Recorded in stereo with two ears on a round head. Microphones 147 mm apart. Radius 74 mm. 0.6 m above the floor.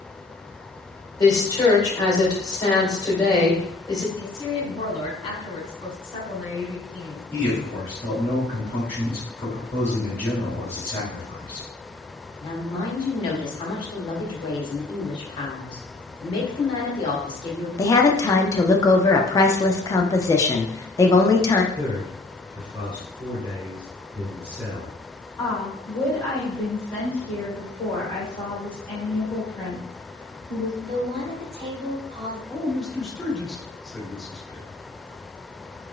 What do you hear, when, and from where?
1.2 s a woman speaking: 25° left (ahead or behind), 1.7 m
4.2 s a woman speaking: 30° left (ahead or behind), 1.8 m
7.3 s a man speaking: 10° left (ahead or behind), 2 m
12.4 s a woman speaking: 30° left (ahead or behind), 1.5 m
17.8 s a woman speaking: 20° left (ahead or behind), 0.5 m
21.7 s a man speaking: 25° right (ahead or behind), 2 m
25.4 s a woman speaking: 20° left (ahead or behind), 2.5 m
30.8 s a woman speaking: 35° right (ahead or behind), 1.3 m
32.5 s a man speaking: 5° left (ahead or behind), 1.2 m